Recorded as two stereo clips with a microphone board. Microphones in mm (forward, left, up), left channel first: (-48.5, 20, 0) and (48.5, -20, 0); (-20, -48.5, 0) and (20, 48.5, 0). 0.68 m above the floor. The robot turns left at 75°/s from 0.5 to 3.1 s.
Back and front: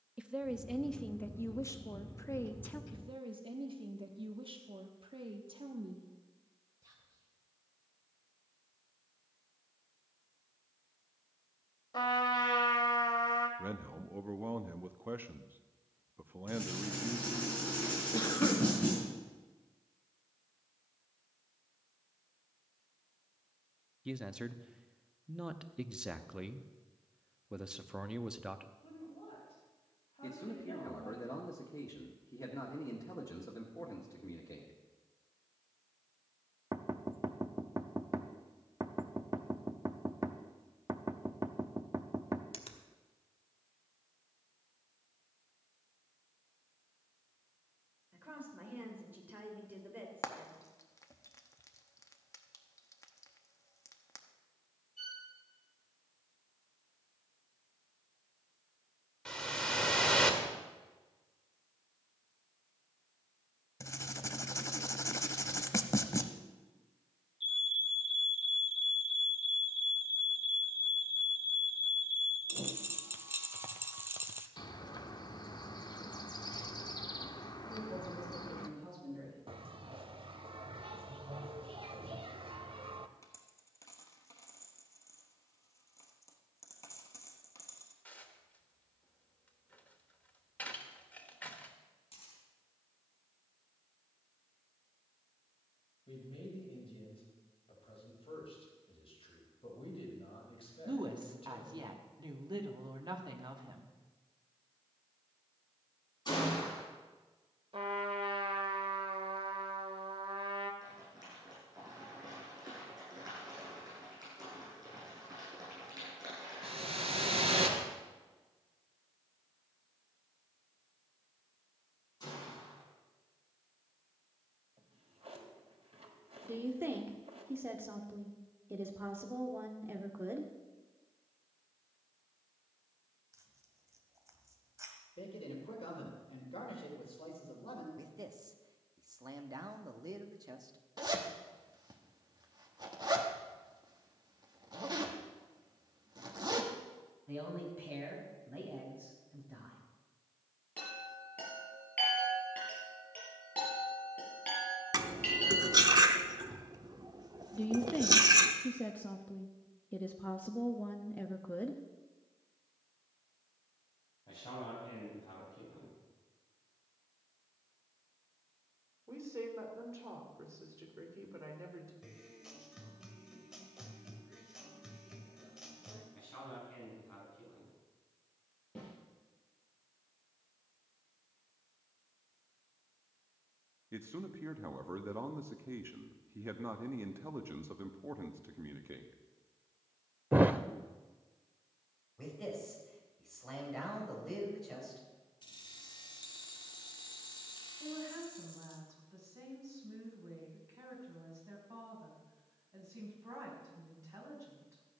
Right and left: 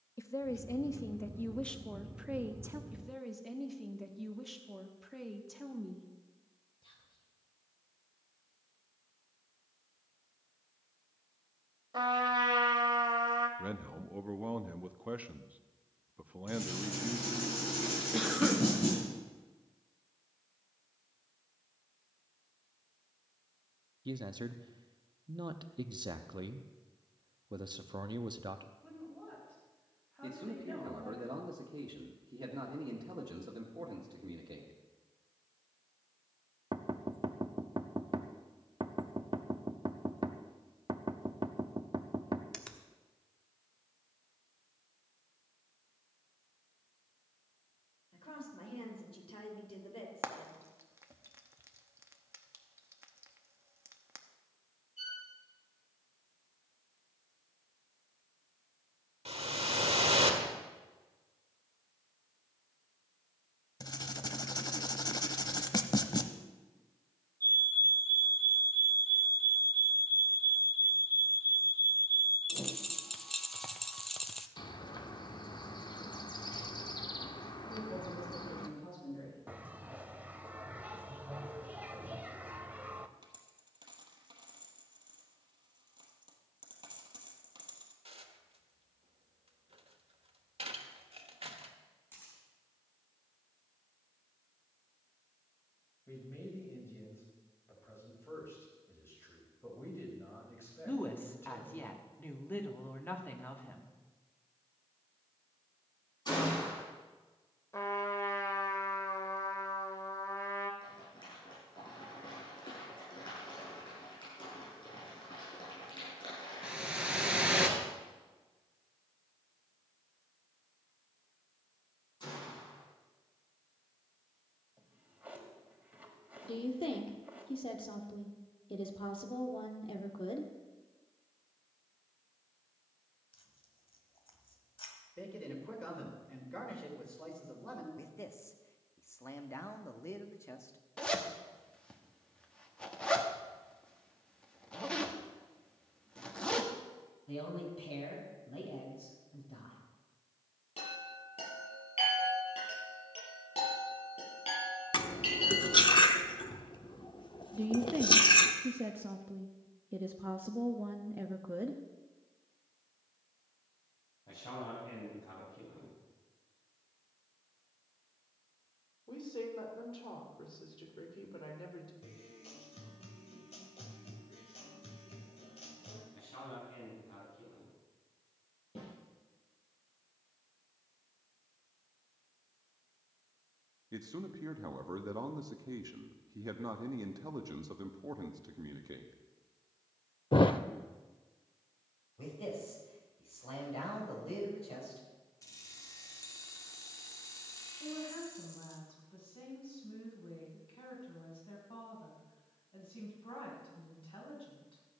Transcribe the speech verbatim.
If there is anything that you wish for, pray tell If there is anything that you wish for, pray tell me. Rehnhelm overwhelmed him with questions, but Philander refused. Hughes answered, "Not exactly." Whether Sophronia was adopted. Couldn't what? How It did soon they appeared, know? however, that on this occasion he had not any intelligence of importance to communicate. I crossed my hands and she tied me to the bedside. Equal domestication and husbandry. We'd made the Indians a present first, it is true, but we did not expect Louis, as yet, knew little or nothing of him. Do you think, he said softly, it is possible one ever could? Bake it in a quick oven and garnish it with slices of lemon. With this, he slammed down the lid of the chest. They only pair, lay eggs, and die. Do you think, he said softly, it is possible one ever could? I shall not end without appealing. We say let them talk, persisted Ricky, but I never did. I shall not end without appealing. It soon appeared, however, that on this occasion he had not any intelligence of importance to communicate. With this, he slammed down the lid of the chest. They were handsome lads with the same smooth wig that characterized their father, and seemed bright and intelligent.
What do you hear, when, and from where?
0.2 s a woman speaking: 95° right, 0.7 m; by 2.8 s 95° left, 0.7 m
2.9 s a woman speaking: 10° right, 1.1 m; by 6.1 s 20° right, 1.1 m
6.8 s whispering: 80° right, 3 m
11.9 s a trumpet: 115° left, 1.4 m
13.6 s a man speaking: 15° left, 0.5 m
16.5 s writing: 125° right, 5 m
18.1 s a cough: 155° left, 1.3 m
24.1 s a man speaking: 55° left, 0.7 m
28.8 s a woman speaking: 170° left, 4 m
30.2 s a man speaking: 110° left, 1.3 m
36.7 s knocking: 30° left, 0.6 m
42.5 s a finger snap: 165° left, 1.0 m
48.1 s a woman speaking: 95° right, 3 m
50.2 s frying: 120° left, 0.8 m
55.0 s a violin: 115° right, 6.5 m
59.2 s a whoosh: 75° left, 1.6 m
63.8 s writing: 150° right, 0.7 m
67.4 s a fire alarm: 175° right, 4 m
72.5 s a dropped coin: 30° right, 0.7 m
74.6 s a bird: 155° right, 0.7 m
77.7 s a woman speaking: 80° right, 5.5 m
79.5 s a bell: 5° right, 0.7 m
83.2 s a dropped coin: 100° left, 1.3 m
88.0 s dishes clattering: 80° left, 1.2 m
92.1 s a camera shutter: straight behind, 4.5 m
96.1 s a man speaking: straight behind, 4 m
100.8 s a woman speaking: 50° right, 1.6 m
106.2 s a gunshot: 155° right, 6.5 m
107.7 s a trumpet: 50° right, 1.2 m
110.8 s a rattle: 75° right, 8 m
116.6 s a whoosh: 15° right, 1.6 m
122.2 s a gunshot: 155° right, 6.5 m
124.8 s a drawer: 10° right, 1.9 m
126.4 s a woman speaking: 90° right, 1.5 m
133.3 s tearing paper: 85° right, 1.5 m
135.2 s a man speaking: 165° left, 3 m
138.0 s a man speaking: 60° right, 1.0 m
141.0 s a zipper: 40° right, 1.3 m
147.3 s a man speaking: 95° right, 4 m
150.8 s a chime: 130° right, 5 m
154.9 s cutlery clinking: 75° right, 0.7 m
157.5 s a woman speaking: 105° left, 0.7 m
164.3 s a man speaking: 155° right, 4.5 m
169.1 s a woman speaking: 80° right, 2.5 m
172.0 s a guitar: 110° right, 1.8 m
176.1 s a man speaking: 125° right, 6.5 m
178.8 s a snare drum: 125° right, 6.5 m
183.9 s a man speaking: 35° left, 0.8 m
190.3 s a thud: 90° right, 0.5 m
192.2 s a man speaking: 115° right, 4.5 m
195.4 s keys jangling: 165° right, 1.2 m
197.8 s a woman speaking: 85° right, 4.5 m